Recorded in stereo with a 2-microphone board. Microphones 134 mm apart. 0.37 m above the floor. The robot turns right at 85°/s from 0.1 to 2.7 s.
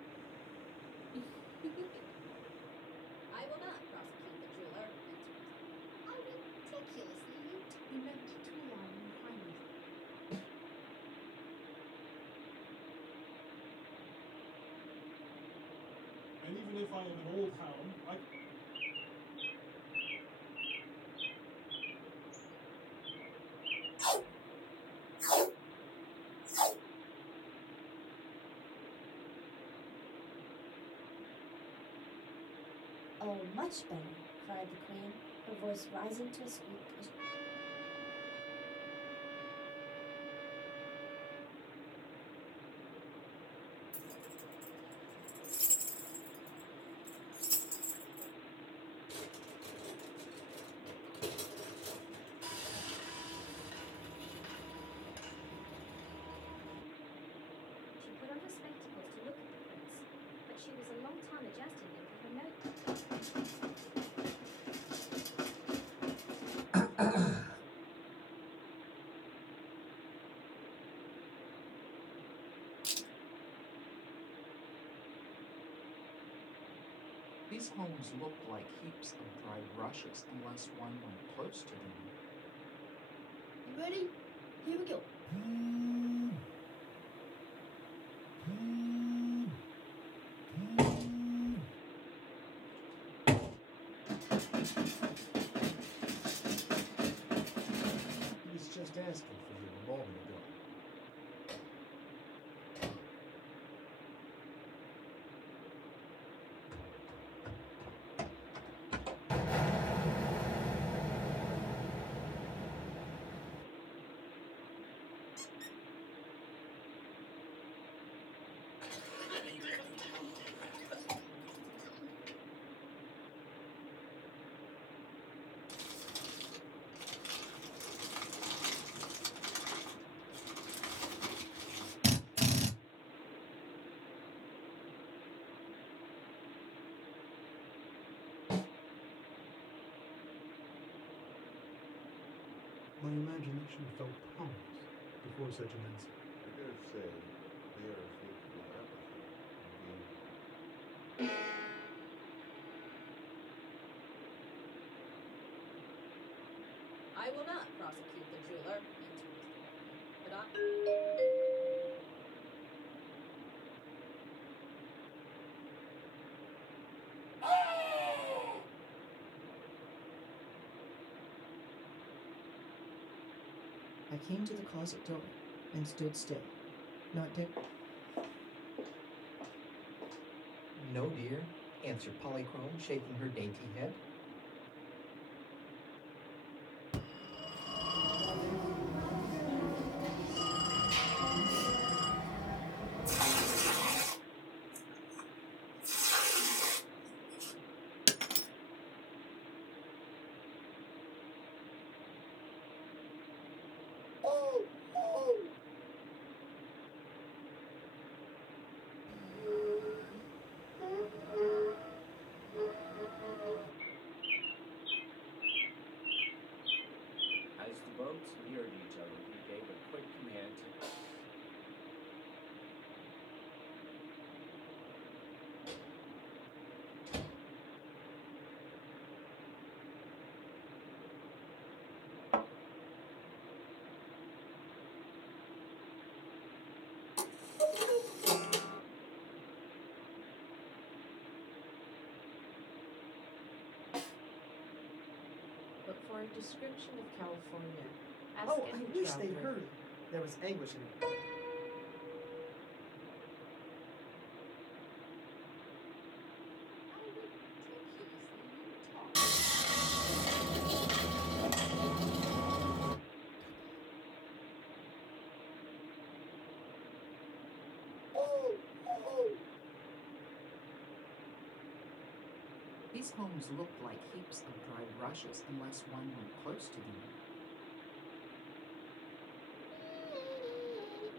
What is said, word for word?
I will not prosecute the jeweler. How ridiculously you took me back to Toulon in kindness. And even if I am an old hound, I... Oh, much better, cried the Queen, her voice rising to a squeak. She put on her spectacles to look at the Prince, but she was a long time adjusting them for her notebook. These homes look like heaps of dry rushes unless one went close to them. You ready? Here we go. He was just asking for you a moment ago. My imagination felt powerless before such an answer. I dare say they are afraid of your apathy and being... I will not prosecute the jeweler, answered Mister But I... I came to the closet door and stood still. Not Dick. No, dear, answered Polychrome, shaking her dainty head. Neared each other, he gave a quick command to But for a description of California, ask oh, I wish traveler. They'd heard. There was anguish in it. These homes looked like heaps of dry rushes unless one went close to them.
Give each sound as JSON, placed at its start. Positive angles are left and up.
{"t": 1.1, "sound": "a giggle", "side_deg": -45, "distance_m": 1.0}
{"t": 3.3, "sound": "a woman speaking", "side_deg": 25, "distance_m": 1.1}
{"t": 6.0, "sound": "a woman speaking", "side_deg": -5, "distance_m": 1.8}
{"t": 7.9, "sound": "a woman speaking", "side_deg": -10, "distance_m": 0.9}
{"t": 10.3, "sound": "a snare drum", "side_deg": -40, "distance_m": 2.0}
{"t": 16.4, "sound": "a man speaking", "side_deg": -40, "distance_m": 2.0}
{"t": 18.3, "sound": "a bird", "side_deg": 0, "distance_m": 0.8}
{"t": 24.0, "sound": "tape being pulled", "side_deg": 40, "distance_m": 0.6}
{"t": 33.2, "sound": "a woman speaking", "side_deg": -30, "distance_m": 1.8}
{"t": 37.2, "sound": "a trumpet", "side_deg": -10, "distance_m": 0.9}
{"t": 43.9, "sound": "keys jangling", "side_deg": -45, "distance_m": 2.0}
{"t": 49.1, "sound": "a drawer", "side_deg": -40, "distance_m": 1.9}
{"t": 52.4, "sound": "sawing", "side_deg": -10, "distance_m": 1.0}
{"t": 58.0, "sound": "a man speaking", "side_deg": 10, "distance_m": 0.9}
{"t": 62.6, "sound": "dishes clattering", "side_deg": 25, "distance_m": 0.6}
{"t": 66.7, "sound": "throat clearing", "side_deg": 5, "distance_m": 2.0}
{"t": 72.8, "sound": "a crack", "side_deg": -40, "distance_m": 1.8}
{"t": 77.5, "sound": "a woman speaking", "side_deg": 10, "distance_m": 0.9}
{"t": 83.7, "sound": "a child speaking", "side_deg": -20, "distance_m": 1.1}
{"t": 85.3, "sound": "a phone buzzing", "side_deg": 10, "distance_m": 1.8}
{"t": 90.8, "sound": "a door slam", "side_deg": -50, "distance_m": 1.2}
{"t": 94.1, "sound": "dishes clattering", "side_deg": -25, "distance_m": 1.0}
{"t": 98.4, "sound": "a man speaking", "side_deg": 25, "distance_m": 0.8}
{"t": 101.5, "sound": "a microwave", "side_deg": 10, "distance_m": 0.9}
{"t": 106.7, "sound": "running footsteps", "side_deg": 0, "distance_m": 1.7}
{"t": 109.3, "sound": "an explosion", "side_deg": 10, "distance_m": 1.2}
{"t": 115.4, "sound": "a squeak", "side_deg": 25, "distance_m": 0.8}
{"t": 118.8, "sound": "a cough", "side_deg": 10, "distance_m": 1.1}
{"t": 125.7, "sound": "crumpling", "side_deg": -20, "distance_m": 1.4}
{"t": 132.0, "sound": "a drill", "side_deg": -55, "distance_m": 0.7}
{"t": 138.5, "sound": "a snare drum", "side_deg": -35, "distance_m": 2.0}
{"t": 143.0, "sound": "a man speaking", "side_deg": -5, "distance_m": 1.0}
{"t": 146.4, "sound": "a man speaking", "side_deg": 15, "distance_m": 0.9}
{"t": 151.2, "sound": "a violin", "side_deg": -15, "distance_m": 1.2}
{"t": 157.1, "sound": "a woman speaking", "side_deg": 5, "distance_m": 1.3}
{"t": 160.5, "sound": "a doorbell", "side_deg": -30, "distance_m": 1.6}
{"t": 167.4, "sound": "a scream", "side_deg": -40, "distance_m": 1.3}
{"t": 174.1, "sound": "a man speaking", "side_deg": 30, "distance_m": 0.9}
{"t": 177.6, "sound": "footsteps", "side_deg": -50, "distance_m": 0.7}
{"t": 180.8, "sound": "a man speaking", "side_deg": 5, "distance_m": 1.3}
{"t": 186.9, "sound": "a phone ringing", "side_deg": -35, "distance_m": 1.9}
{"t": 193.1, "sound": "tearing paper", "side_deg": -20, "distance_m": 1.3}
{"t": 198.1, "sound": "breaking glass", "side_deg": -50, "distance_m": 0.7}
{"t": 204.2, "sound": "a bird", "side_deg": -40, "distance_m": 0.6}
{"t": 209.1, "sound": "a squeak", "side_deg": -25, "distance_m": 1.8}
{"t": 213.8, "sound": "a bird", "side_deg": 45, "distance_m": 0.9}
{"t": 217.6, "sound": "a man speaking", "side_deg": -20, "distance_m": 1.0}
{"t": 220.8, "sound": "a snare drum", "side_deg": -40, "distance_m": 1.6}
{"t": 225.7, "sound": "a microwave", "side_deg": -40, "distance_m": 1.4}
{"t": 232.3, "sound": "a thud", "side_deg": -60, "distance_m": 0.9}
{"t": 237.2, "sound": "a chime", "side_deg": 55, "distance_m": 0.7}
{"t": 243.9, "sound": "a snare drum", "side_deg": -5, "distance_m": 0.6}
{"t": 245.9, "sound": "a woman speaking", "side_deg": 10, "distance_m": 1.2}
{"t": 248.5, "sound": "a man speaking", "side_deg": -15, "distance_m": 1.0}
{"t": 251.0, "sound": "a piano", "side_deg": -5, "distance_m": 1.7}
{"t": 256.9, "sound": "a woman speaking", "side_deg": -15, "distance_m": 2.0}
{"t": 259.1, "sound": "sawing", "side_deg": -45, "distance_m": 0.8}
{"t": 263.4, "sound": "whispering", "side_deg": -40, "distance_m": 1.4}
{"t": 268.1, "sound": "a bird", "side_deg": -40, "distance_m": 0.8}
{"t": 272.9, "sound": "a woman speaking", "side_deg": -15, "distance_m": 0.9}
{"t": 279.7, "sound": "singing", "side_deg": 30, "distance_m": 0.6}